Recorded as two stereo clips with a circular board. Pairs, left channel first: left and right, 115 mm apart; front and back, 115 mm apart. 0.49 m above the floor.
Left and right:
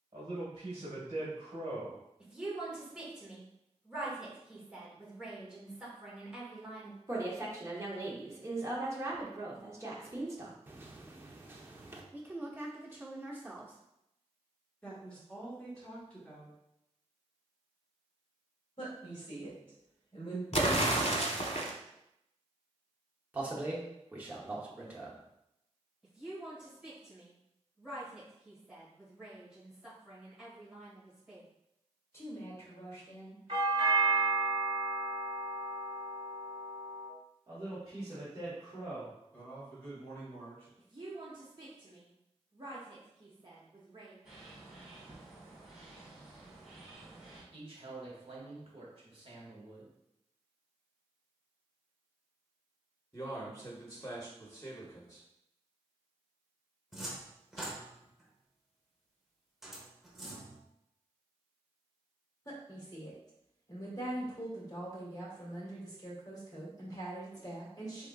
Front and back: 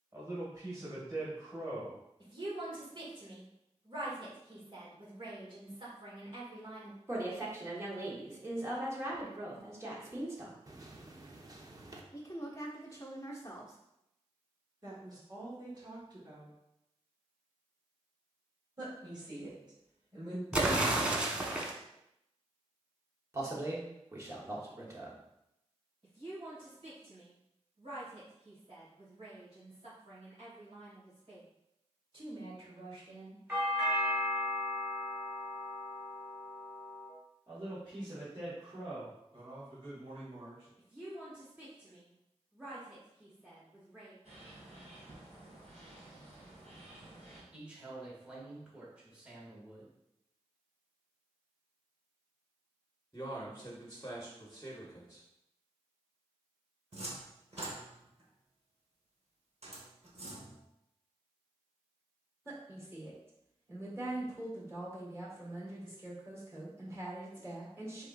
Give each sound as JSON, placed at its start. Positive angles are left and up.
{"t": 0.1, "sound": "a man speaking", "azimuth_deg": -120, "distance_m": 1.8}
{"t": 2.2, "sound": "a woman speaking", "azimuth_deg": -170, "distance_m": 1.7}
{"t": 7.1, "sound": "a woman speaking", "azimuth_deg": -135, "distance_m": 1.1}
{"t": 10.7, "sound": "a microwave", "azimuth_deg": -150, "distance_m": 0.6}
{"t": 12.1, "sound": "a woman speaking", "azimuth_deg": -30, "distance_m": 1.0}
{"t": 14.8, "sound": "a woman speaking", "azimuth_deg": 160, "distance_m": 1.3}
{"t": 18.8, "sound": "a woman speaking", "azimuth_deg": 130, "distance_m": 2.0}
{"t": 20.5, "sound": "an explosion", "azimuth_deg": 100, "distance_m": 0.7}
{"t": 23.3, "sound": "a man speaking", "azimuth_deg": -155, "distance_m": 1.1}
{"t": 26.0, "sound": "a woman speaking", "azimuth_deg": -175, "distance_m": 2.5}
{"t": 32.1, "sound": "a woman speaking", "azimuth_deg": 150, "distance_m": 1.6}
{"t": 33.5, "sound": "a doorbell", "azimuth_deg": -115, "distance_m": 2.0}
{"t": 37.5, "sound": "a man speaking", "azimuth_deg": -145, "distance_m": 1.7}
{"t": 39.3, "sound": "a man speaking", "azimuth_deg": 160, "distance_m": 2.0}
{"t": 40.8, "sound": "a woman speaking", "azimuth_deg": -105, "distance_m": 1.0}
{"t": 44.2, "sound": "a bird", "azimuth_deg": -175, "distance_m": 1.9}
{"t": 47.5, "sound": "a man speaking", "azimuth_deg": -105, "distance_m": 1.5}
{"t": 53.1, "sound": "a man speaking", "azimuth_deg": 40, "distance_m": 0.8}
{"t": 56.9, "sound": "a cupboard door", "azimuth_deg": 180, "distance_m": 1.0}
{"t": 62.5, "sound": "a woman speaking", "azimuth_deg": 125, "distance_m": 1.6}